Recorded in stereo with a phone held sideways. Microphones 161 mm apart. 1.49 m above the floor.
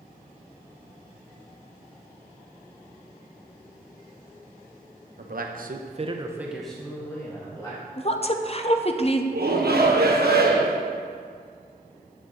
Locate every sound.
5.2 s a man speaking: 65° right (ahead or behind), 1.1 m; by 7.8 s 25° left (ahead or behind), 2 m
8.0 s a woman speaking: 40° left (ahead or behind), 0.6 m
9.3 s a shout: 80° right, 1.2 m